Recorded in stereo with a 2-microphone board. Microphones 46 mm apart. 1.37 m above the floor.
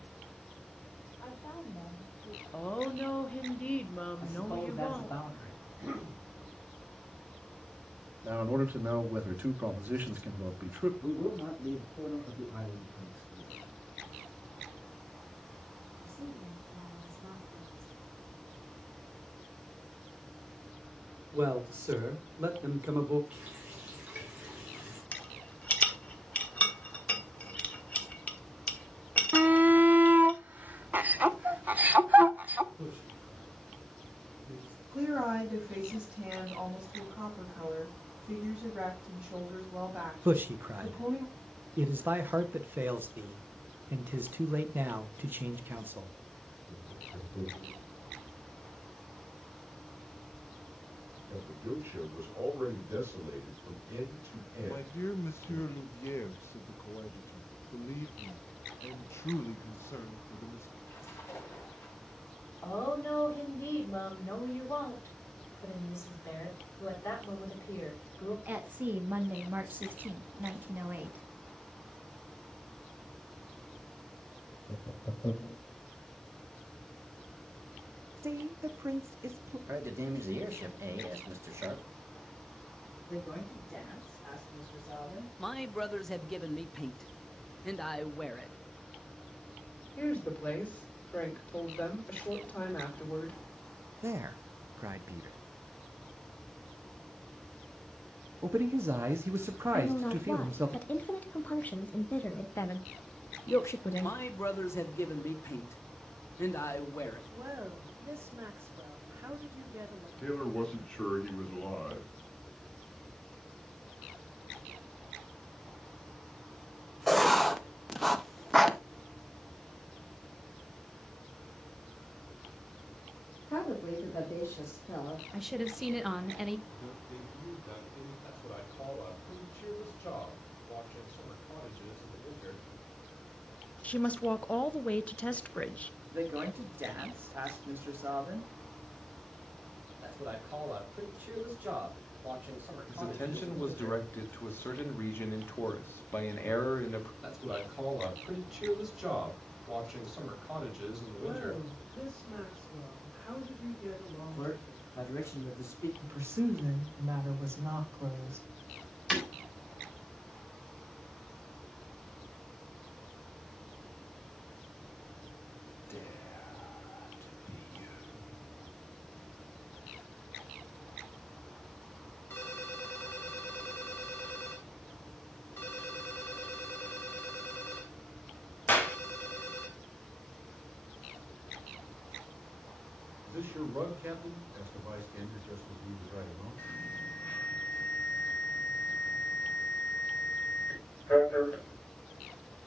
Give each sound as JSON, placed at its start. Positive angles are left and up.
{"t": 1.2, "sound": "a woman speaking", "side_deg": 75, "distance_m": 3.5}
{"t": 2.5, "sound": "a woman speaking", "side_deg": 25, "distance_m": 1.2}
{"t": 4.2, "sound": "a man speaking", "side_deg": 65, "distance_m": 4.0}
{"t": 5.6, "sound": "a cough", "side_deg": -25, "distance_m": 7.0}
{"t": 8.2, "sound": "a man speaking", "side_deg": -45, "distance_m": 1.4}
{"t": 11.0, "sound": "a man speaking", "side_deg": -10, "distance_m": 5.0}
{"t": 15.9, "sound": "a woman speaking", "side_deg": -60, "distance_m": 5.5}
{"t": 21.3, "sound": "a man speaking", "side_deg": -60, "distance_m": 1.7}
{"t": 23.3, "sound": "a running tap", "side_deg": -30, "distance_m": 4.0}
{"t": 25.1, "sound": "a rattle", "side_deg": 30, "distance_m": 1.2}
{"t": 29.3, "sound": "a shout", "side_deg": -40, "distance_m": 0.5}
{"t": 32.8, "sound": "a man speaking", "side_deg": -30, "distance_m": 4.5}
{"t": 34.9, "sound": "a woman speaking", "side_deg": -25, "distance_m": 6.5}
{"t": 40.2, "sound": "a man speaking", "side_deg": -50, "distance_m": 0.9}
{"t": 46.7, "sound": "laughter", "side_deg": 45, "distance_m": 4.0}
{"t": 51.3, "sound": "a man speaking", "side_deg": -55, "distance_m": 5.0}
{"t": 54.6, "sound": "a man speaking", "side_deg": 70, "distance_m": 0.8}
{"t": 60.9, "sound": "a splash", "side_deg": 75, "distance_m": 3.5}
{"t": 62.6, "sound": "a woman speaking", "side_deg": 65, "distance_m": 5.0}
{"t": 68.5, "sound": "a woman speaking", "side_deg": -45, "distance_m": 1.3}
{"t": 74.7, "sound": "laughter", "side_deg": 45, "distance_m": 0.7}
{"t": 78.2, "sound": "a woman speaking", "side_deg": -75, "distance_m": 1.0}
{"t": 79.7, "sound": "a man speaking", "side_deg": -85, "distance_m": 1.5}
{"t": 83.0, "sound": "a woman speaking", "side_deg": 5, "distance_m": 4.5}
{"t": 85.4, "sound": "a man speaking", "side_deg": 10, "distance_m": 0.6}
{"t": 90.0, "sound": "a woman speaking", "side_deg": 35, "distance_m": 3.0}
{"t": 94.0, "sound": "a man speaking", "side_deg": -70, "distance_m": 0.5}
{"t": 98.4, "sound": "a man speaking", "side_deg": -65, "distance_m": 0.9}
{"t": 99.7, "sound": "a woman speaking", "side_deg": 40, "distance_m": 0.7}
{"t": 102.6, "sound": "a woman speaking", "side_deg": 75, "distance_m": 0.9}
{"t": 104.0, "sound": "a man speaking", "side_deg": 65, "distance_m": 1.2}
{"t": 107.3, "sound": "a woman speaking", "side_deg": -65, "distance_m": 1.7}
{"t": 110.2, "sound": "a man speaking", "side_deg": 20, "distance_m": 2.5}
{"t": 117.1, "sound": "writing", "side_deg": 5, "distance_m": 0.8}
{"t": 123.5, "sound": "a woman speaking", "side_deg": 70, "distance_m": 4.0}
{"t": 125.3, "sound": "a woman speaking", "side_deg": -5, "distance_m": 0.9}
{"t": 126.7, "sound": "a man speaking", "side_deg": 40, "distance_m": 3.5}
{"t": 128.2, "sound": "a man speaking", "side_deg": 60, "distance_m": 2.5}
{"t": 133.8, "sound": "a woman speaking", "side_deg": 30, "distance_m": 0.6}
{"t": 136.1, "sound": "a woman speaking", "side_deg": -50, "distance_m": 1.9}
{"t": 140.0, "sound": "a man speaking", "side_deg": -40, "distance_m": 4.0}
{"t": 142.9, "sound": "a man speaking", "side_deg": 55, "distance_m": 1.5}
{"t": 147.2, "sound": "a man speaking", "side_deg": -10, "distance_m": 4.0}
{"t": 151.1, "sound": "a woman speaking", "side_deg": 10, "distance_m": 4.0}
{"t": 154.2, "sound": "a man speaking", "side_deg": 80, "distance_m": 2.5}
{"t": 156.0, "sound": "a woman speaking", "side_deg": -70, "distance_m": 3.0}
{"t": 159.1, "sound": "breaking glass", "side_deg": 0, "distance_m": 3.5}
{"t": 165.9, "sound": "whispering", "side_deg": 60, "distance_m": 1.8}
{"t": 172.3, "sound": "a ringtone", "side_deg": 60, "distance_m": 2.5}
{"t": 178.7, "sound": "a clap", "side_deg": 45, "distance_m": 3.0}
{"t": 183.2, "sound": "a man speaking", "side_deg": -55, "distance_m": 2.5}
{"t": 186.6, "sound": "an alarm", "side_deg": 40, "distance_m": 5.0}